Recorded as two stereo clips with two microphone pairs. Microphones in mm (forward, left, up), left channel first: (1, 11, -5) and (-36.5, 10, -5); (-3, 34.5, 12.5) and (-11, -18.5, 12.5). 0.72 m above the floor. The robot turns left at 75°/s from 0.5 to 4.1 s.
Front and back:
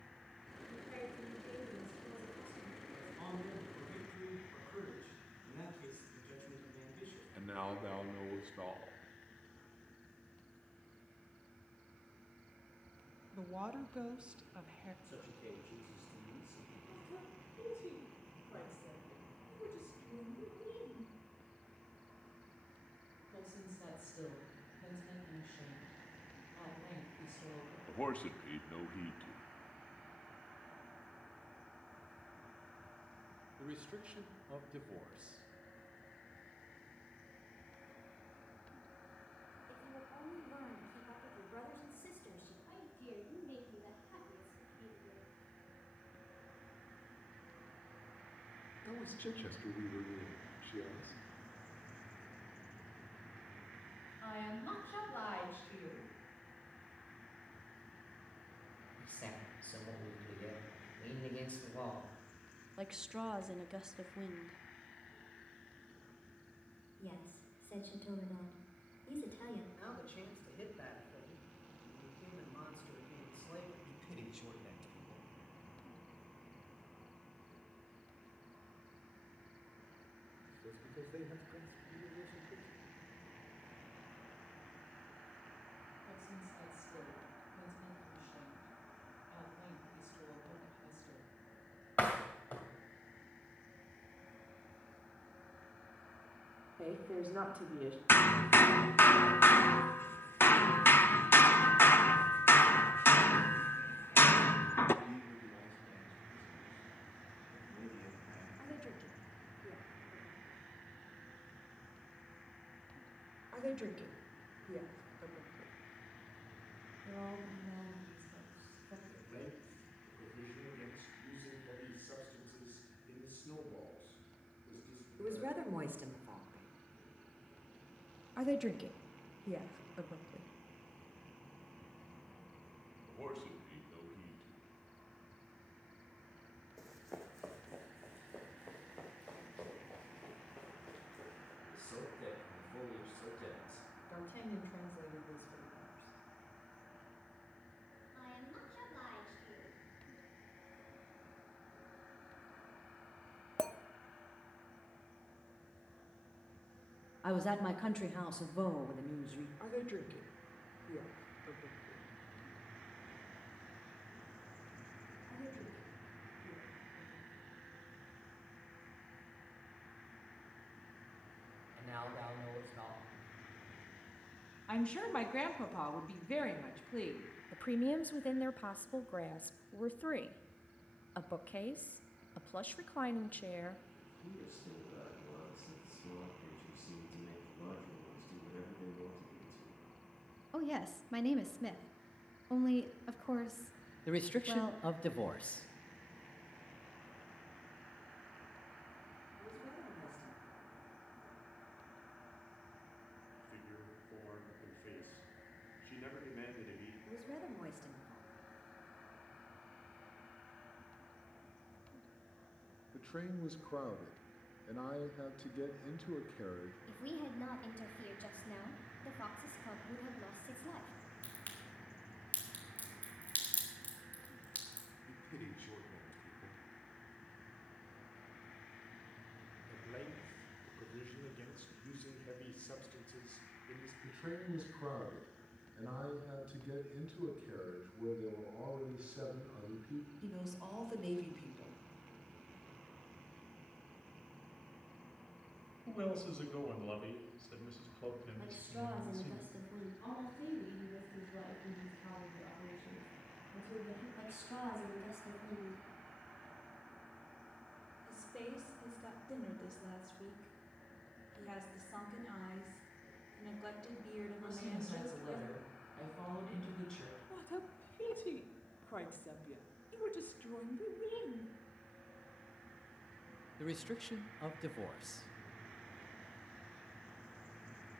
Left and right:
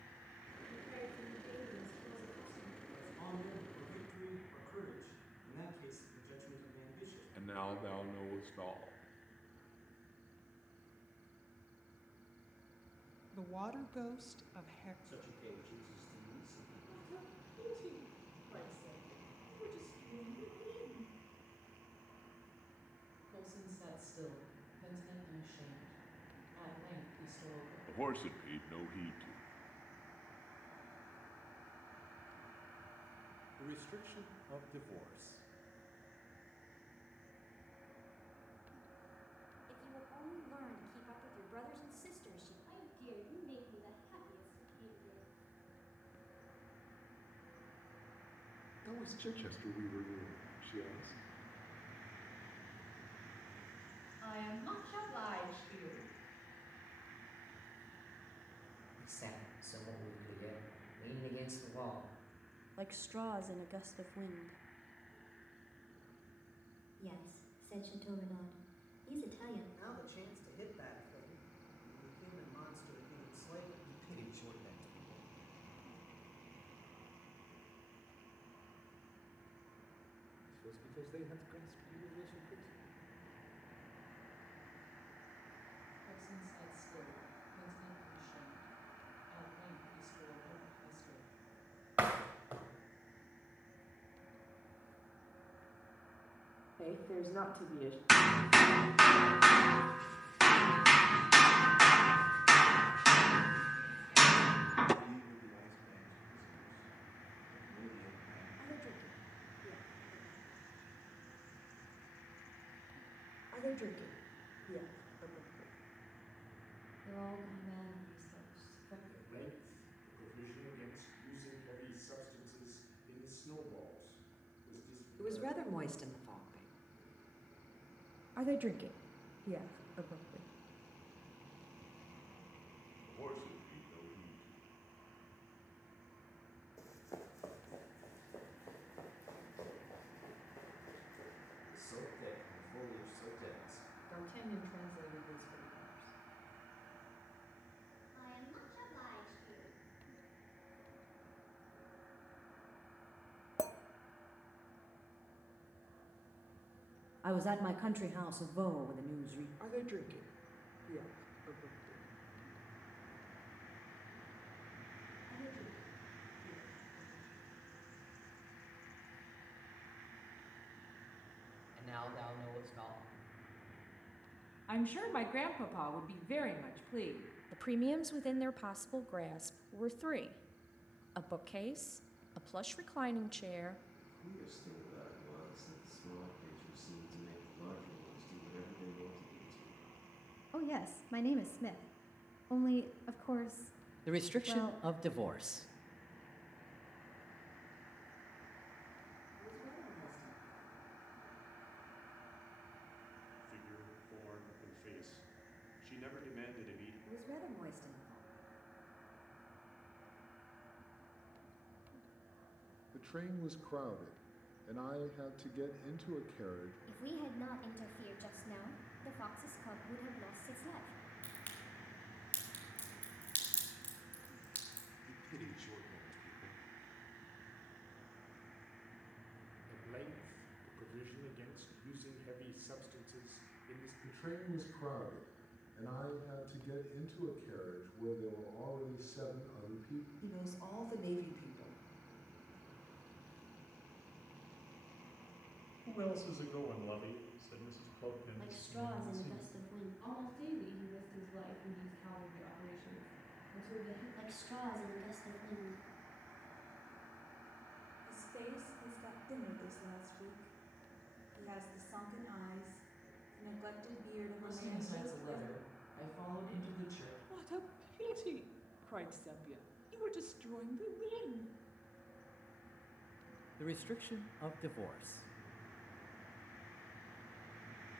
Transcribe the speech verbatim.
And now thou knowest all. The water ghost of Hector. Such a came Jesus to meet some people. Who is he? Christ said. We're just eating. Colson sat still, penitent and ashamed. At length he spoke. The horse had paid no heed to. The restriction of divorce. If you would only learn to keep up with your brothers and sisters, you I dare you make me the happiest behavior. How was Chichester we were in? She asked. I am much obliged to you. We sat somewhat weakly together, leaning against the wall. Like straws in a gust of wind. Yes, said Chateau Renaud. He's Italian. Now the chance to hit that thing. The human monster being enslaved. He pitied short-necked people. Just because they have to grasp universal principles. Hudson sat still, penitent and ashamed. At length he stole over Hester. Faith, there's not to be a... Are they drinking? Yeah. They're all humanity's most effective. At length, the provision against using heavy substances in the snowballs was disregarded. It was rather moist in the fog bank. Are they drinking? He asked abruptly. The horses need no heed. So thick and foliage so dense. D'Artagnan translated this for the others. I am much obliged to you. I was at my country house of Vaux when the news reached. Are they drinking? Yeah. Are they drinking? And now thou knowest all. I'm sure my grandpapa would be very much pleased. The premiums within their possible grasp were three. A bookcase, a plush reclining chair. The queerest thing about it was that the small creatures seemed to make the larger ones do whatever they wanted them to. Oh yes, my name is Smith. Only, of course... The restriction well, of divorce. She never demanded a meeting. It was rather moist in the fall. The train was crowded, and I had to get into a carriage. If we had not interfered just now, the fox's cub would have lost its life. He pitied short-necked people. At length, the provision against using heavy substances in this... The train was crowded. And I had to get into a carriage where there were already seven other people. He knows all the Navy people. Who else is a-going, Lovey? Said Missus Clubkin. Like straws in a gust of wind. Almost daily he risked his life in his college operations. Until the like straws in a gust of wind. His face has got thinner this last week. He has the sunken eyes. Neglected beard of a man. Besides the letter, I followed into the church. What a pity, cried Sepia. You were destroying the ring. The restriction of divorce.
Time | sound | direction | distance
0.7 | a woman speaking | 25° right | 9 m
2.9 | a man speaking | 145° left | 5.5 m
7.3 | a man speaking | 135° left | 1.4 m
13.3 | a woman speaking | 170° left | 0.9 m
15.0 | a man speaking | 5° left | 8.5 m
16.9 | a woman speaking | 10° left | 8.5 m
23.3 | a woman speaking | 30° right | 3 m
27.9 | a man speaking | 35° left | 1.1 m
33.6 | a man speaking | 130° right | 1.4 m
39.7 | a woman speaking | straight ahead | 1.9 m
42.6 | a woman speaking | 20° left | 6 m
48.9 | a man speaking | 30° left | 1.6 m
54.2 | a woman speaking | 20° left | 5 m
59.0 | a man speaking | 50° left | 3.5 m
62.8 | a woman speaking | 115° right | 0.8 m
67.0 | a woman speaking | 25° left | 3 m
69.8 | a man speaking | 55° left | 3 m
73.9 | a man speaking | 105° left | 2.5 m
80.5 | a man speaking | straight behind | 2.5 m
86.0 | a woman speaking | straight ahead | 9 m
92.0 | a door slam | 40° right | 2.5 m
96.8 | a woman speaking | 140° left | 1.8 m
98.1 | hammering | 5° right | 0.5 m
105.0 | a man speaking | 50° left | 6.5 m
108.6 | a woman speaking | 60° left | 1.5 m
113.5 | a woman speaking | 110° left | 2 m
117.0 | a woman speaking | 155° left | 3 m
119.1 | a man speaking | 45° left | 6 m
125.2 | a woman speaking | 160° left | 2.0 m
128.4 | a woman speaking | 100° right | 0.8 m
133.1 | a man speaking | 90° left | 3.5 m
136.8 | running footsteps | 90° left | 1.8 m
141.6 | a man speaking | 60° left | 6 m
144.1 | a woman speaking | 25° left | 3 m
148.1 | a woman speaking | 65° left | 7.5 m
153.6 | a clink | 70° left | 0.6 m
157.2 | a woman speaking | 60° right | 0.9 m
159.6 | a woman speaking | 40° right | 1.7 m
165.3 | a woman speaking | 15° left | 5.5 m
171.8 | a man speaking | 170° right | 2.5 m
174.7 | a woman speaking | 40° left | 1.2 m
177.5 | a woman speaking | straight ahead | 0.6 m
184.0 | a man speaking | 5° left | 8 m
190.5 | a woman speaking | 85° left | 0.9 m
194.1 | a man speaking | 25° right | 0.8 m
199.4 | a woman speaking | 75° left | 8 m
203.3 | a man speaking | 5° left | 1.9 m
207.1 | a woman speaking | 80° right | 1.6 m
212.9 | a man speaking | 35° right | 0.8 m
216.9 | a woman speaking | 35° left | 1.6 m
221.2 | a crack | 30° left | 2.5 m
225.1 | a man speaking | 20° right | 1.6 m
229.7 | a man speaking | 45° right | 2 m
234.0 | a man speaking | 120° left | 4 m
240.2 | a woman speaking | 95° left | 2.5 m
245.9 | a man speaking | 65° left | 3.5 m
248.4 | a woman speaking | 170° right | 1.9 m
250.0 | a woman speaking | straight ahead | 7 m
254.2 | a woman speaking | 10° right | 7 m
258.1 | a woman speaking | 70° right | 2 m
264.4 | a woman speaking | 70° left | 6.5 m
267.3 | a woman speaking | 30° right | 1.3 m
273.6 | a man speaking | 80° left | 0.6 m